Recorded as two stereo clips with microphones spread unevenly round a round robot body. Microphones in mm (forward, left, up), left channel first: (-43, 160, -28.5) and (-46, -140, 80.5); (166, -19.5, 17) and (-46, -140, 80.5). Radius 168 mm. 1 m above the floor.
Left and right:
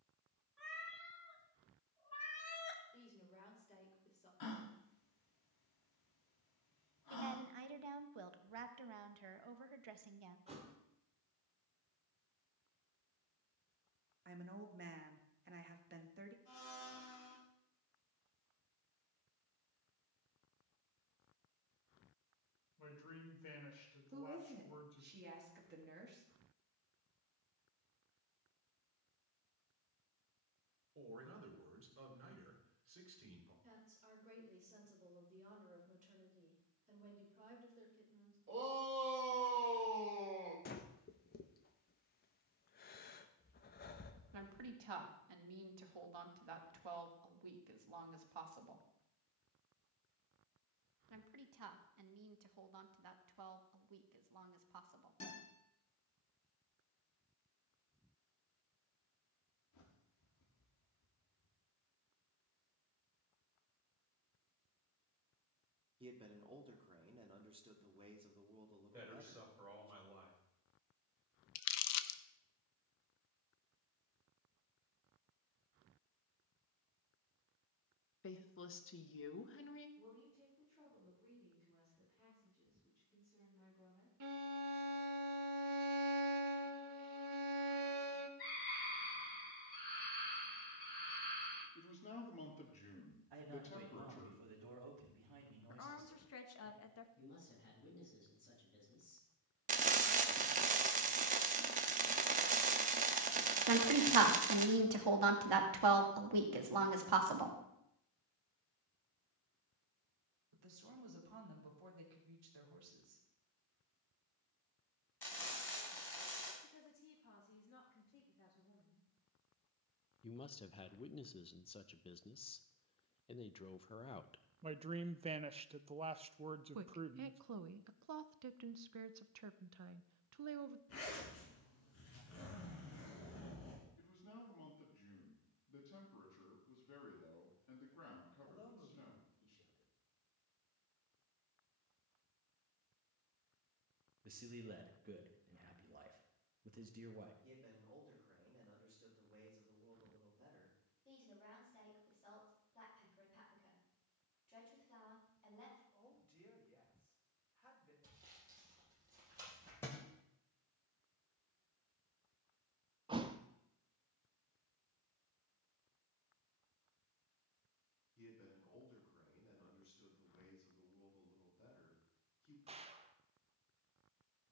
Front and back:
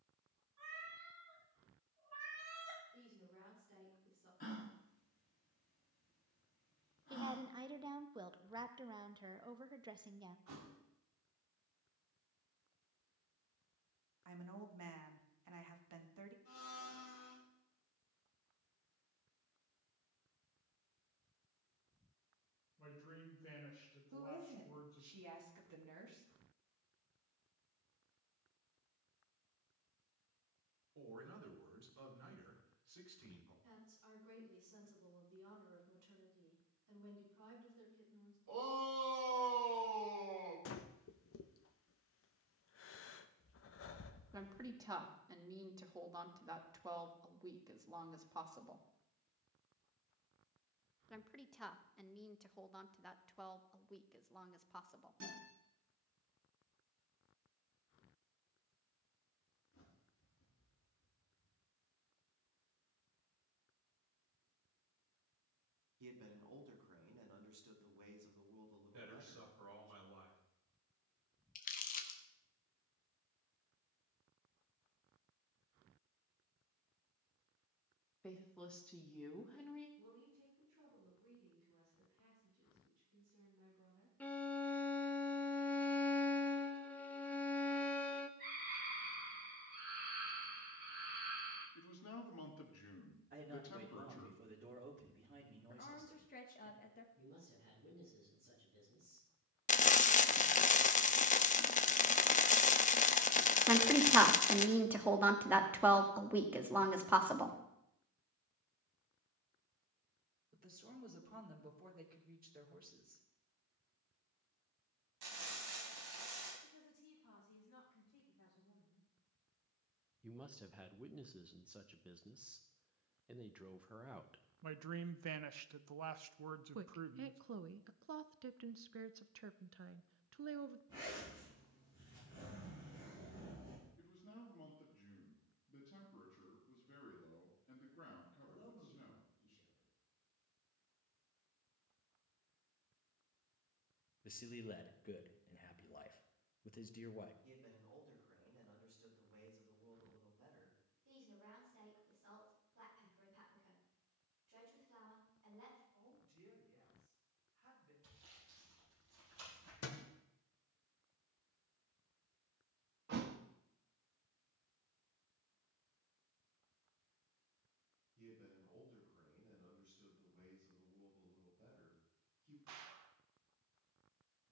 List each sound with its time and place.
0.6 s a cat meowing: 175° right, 3.5 m; by 2.8 s 150° left, 1.2 m
2.9 s a woman speaking: 155° left, 4 m
4.4 s a gasp: 90° left, 2.5 m
7.1 s a woman speaking: 75° right, 1.0 m
10.5 s a thud: 155° right, 1.6 m
14.2 s a woman speaking: 155° right, 1.4 m
16.4 s a blender: 50° left, 3.5 m
22.8 s a man speaking: 105° left, 3.5 m
24.1 s a woman speaking: 155° right, 2.5 m
30.9 s a man speaking: 140° right, 3 m
33.6 s a woman speaking: 160° right, 5 m
38.5 s a shout: 145° right, 5.5 m
40.6 s breathing: 40° left, 0.7 m
44.3 s a woman speaking: 70° right, 1.7 m
51.1 s a woman speaking: 50° right, 1.1 m
55.2 s a guitar: 160° left, 8 m
59.7 s a bird: 65° left, 2 m
66.0 s a man speaking: 165° right, 2.0 m
68.9 s a man speaking: 175° right, 5.5 m
71.5 s crumpling: 80° left, 0.6 m
78.2 s a woman speaking: 110° left, 1.3 m
80.0 s a woman speaking: 170° left, 7.5 m
84.2 s a violin: 50° right, 1.0 m
88.4 s a scream: 150° left, 8 m
91.8 s a man speaking: 25° left, 2 m
93.3 s a man speaking: 100° right, 3.5 m
95.7 s a woman speaking: 75° left, 1.3 m
97.2 s a man speaking: 145° left, 7.5 m
99.7 s frying: 35° right, 0.6 m
103.7 s a woman speaking: 65° right, 1.8 m
110.5 s a woman speaking: 95° right, 3 m
115.2 s frying: 175° left, 4 m
116.6 s a woman speaking: 40° left, 3.5 m
120.2 s a man speaking: 110° left, 0.5 m
124.6 s a man speaking: 170° right, 0.5 m
126.8 s a woman speaking: 125° right, 0.6 m
130.9 s a zipper: 130° left, 6.5 m
134.0 s a man speaking: 90° left, 2 m
138.4 s a man speaking: 95° left, 5 m
144.2 s a man speaking: 20° right, 1.2 m
147.4 s a man speaking: 150° right, 5.5 m
151.1 s a woman speaking: 160° left, 7 m
155.9 s a man speaking: 170° left, 5.5 m
158.0 s sawing: 165° right, 6 m
159.8 s a thud: straight ahead, 1.4 m
163.1 s a thud: 145° right, 0.5 m
168.2 s a man speaking: 145° left, 6.5 m
172.7 s a gunshot: 170° right, 0.8 m